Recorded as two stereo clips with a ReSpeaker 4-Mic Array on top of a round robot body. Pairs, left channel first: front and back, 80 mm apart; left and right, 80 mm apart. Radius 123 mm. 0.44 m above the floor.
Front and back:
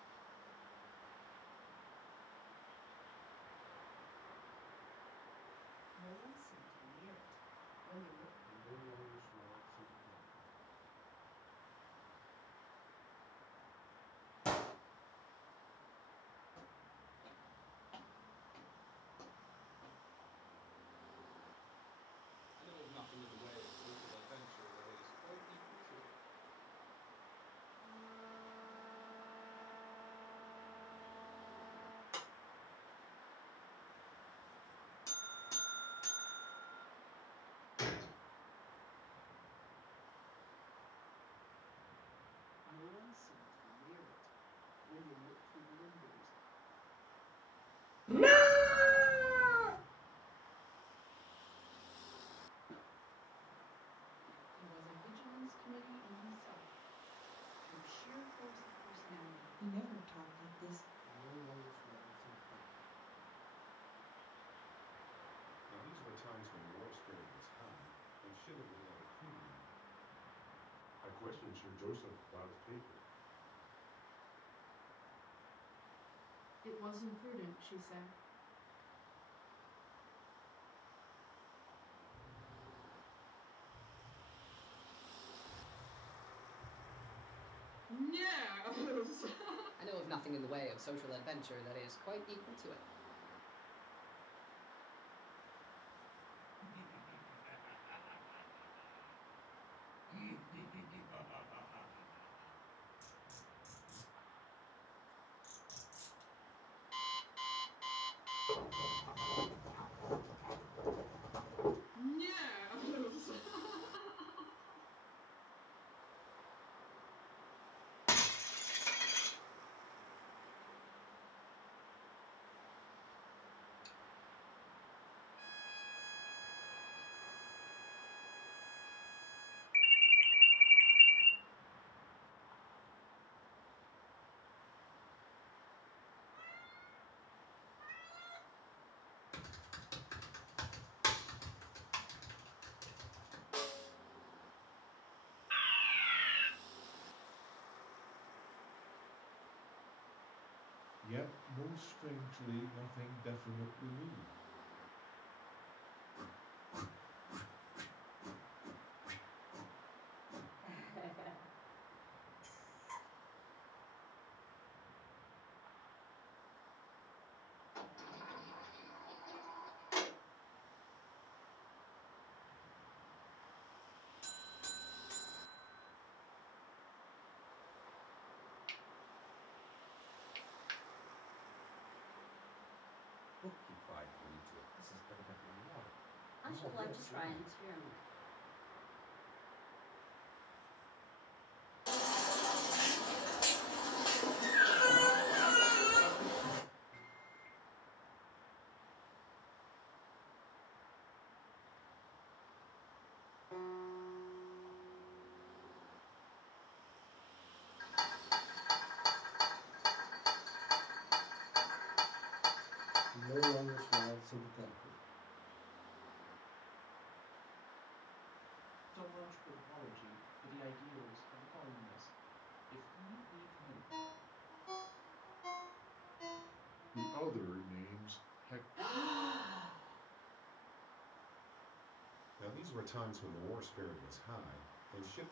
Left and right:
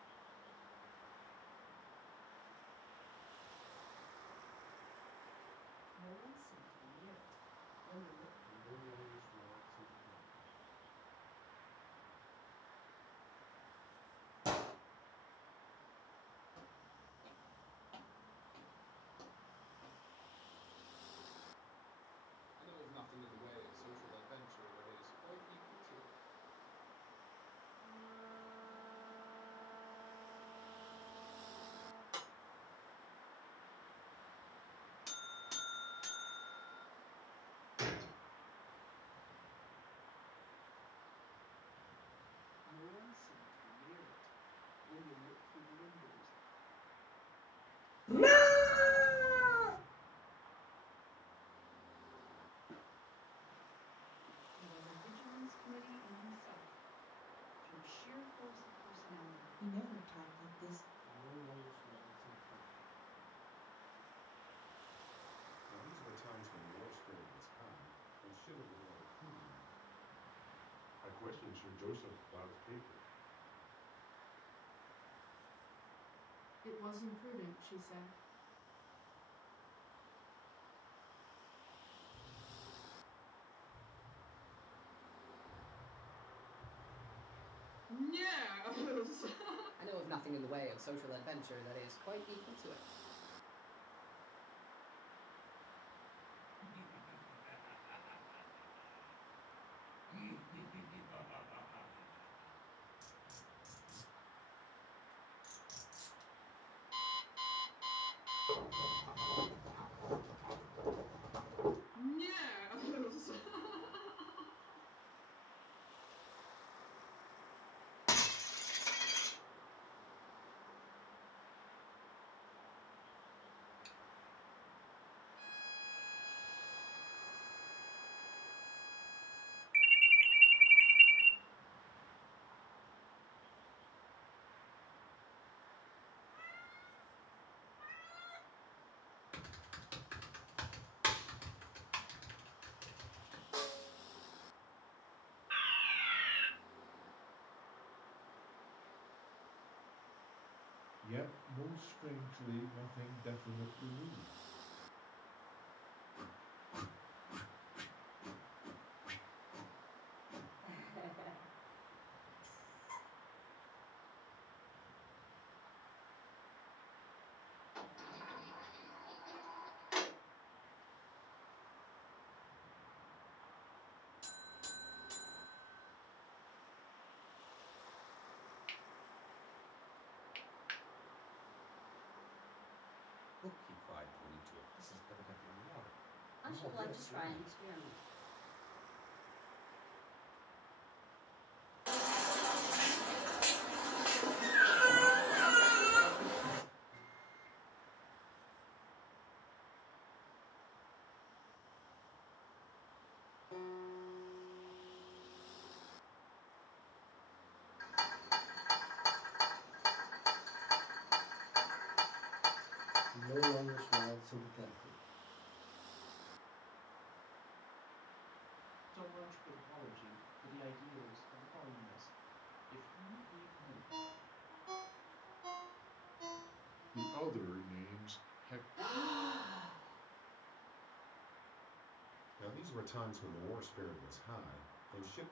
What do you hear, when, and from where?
6.0 s a woman speaking: 105° right, 2 m
8.5 s a man speaking: 60° right, 2 m
14.4 s a gunshot: 75° right, 1.2 m
16.5 s footsteps: 110° right, 1.7 m; by 20.0 s straight ahead, 0.6 m
22.6 s a man speaking: 115° right, 1.1 m
27.8 s a flute: 80° right, 0.9 m
32.1 s breaking glass: 125° right, 1.1 m
35.1 s a buzzer: straight ahead, 1.3 m
37.8 s a gunshot: 45° right, 0.6 m
42.7 s a woman speaking: 160° left, 1.0 m
48.1 s a scream: 115° left, 1.0 m
52.7 s footsteps: 10° right, 1.4 m; by 54.5 s 120° right, 1.6 m
54.6 s a woman speaking: 130° right, 1.7 m
59.6 s a woman speaking: 110° left, 1.6 m
61.1 s a man speaking: 95° right, 1.9 m
65.7 s a man speaking: 60° left, 1.0 m
71.0 s a man speaking: 45° right, 1.6 m
76.6 s a woman speaking: 65° left, 1.3 m
82.1 s an explosion: 10° right, 1.4 m
87.9 s laughter: 140° right, 1.0 m
89.8 s a man speaking: 85° right, 0.8 m
96.6 s laughter: 140° right, 1.5 m
103.0 s cutlery clinking: 60° right, 2 m
106.9 s an alarm clock: 80° right, 1.1 m
108.5 s breathing: 50° right, 0.5 m
112.0 s laughter: 45° left, 1.6 m
118.1 s breaking glass: 50° left, 0.6 m
123.8 s chewing: 10° right, 1.2 m
125.4 s a violin: 65° right, 0.9 m
129.7 s an alarm: 15° right, 0.7 m
136.3 s a cat meowing: 155° right, 1.0 m
139.3 s typing on a keyboard: 30° right, 1.4 m
143.5 s a snare drum: 70° right, 2.0 m
145.5 s a fire alarm: 50° right, 1.9 m
151.0 s a man speaking: 95° right, 1.1 m
156.2 s a whoosh: 165° left, 0.9 m
160.6 s laughter: 70° right, 1.2 m
162.4 s breathing: 90° left, 0.8 m
167.8 s a sliding door: 15° right, 1.7 m
174.2 s a buzzer: 65° right, 1.7 m
178.7 s cutlery clinking: 160° right, 0.7 m
183.4 s a man speaking: 5° right, 1.2 m
186.4 s a woman speaking: 55° right, 2 m
191.9 s a baby crying: 20° right, 0.9 m
196.9 s a microwave: 105° right, 1.1 m
203.5 s a guitar: 70° left, 0.5 m
207.8 s a rattle: 35° left, 0.6 m
213.1 s a man speaking: 5° left, 1.7 m
218.9 s a woman speaking: 50° right, 1.9 m
223.9 s a ringtone: 80° right, 0.7 m
226.9 s a man speaking: 5° right, 0.8 m
228.8 s a gasp: 125° right, 1.4 m
232.4 s a man speaking: 140° left, 1.2 m